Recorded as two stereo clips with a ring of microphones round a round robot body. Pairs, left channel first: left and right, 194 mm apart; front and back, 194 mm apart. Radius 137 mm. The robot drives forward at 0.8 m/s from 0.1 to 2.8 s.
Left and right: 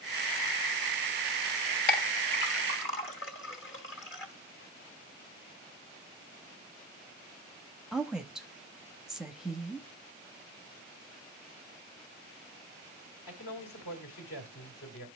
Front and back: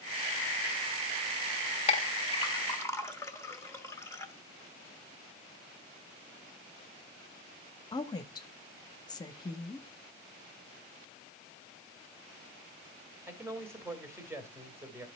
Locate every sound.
1.9 s a clink: 55° left, 2.0 m; by 4.3 s 75° left, 1.7 m
7.9 s a woman speaking: 10° right, 0.8 m
13.3 s a man speaking: 105° left, 2.5 m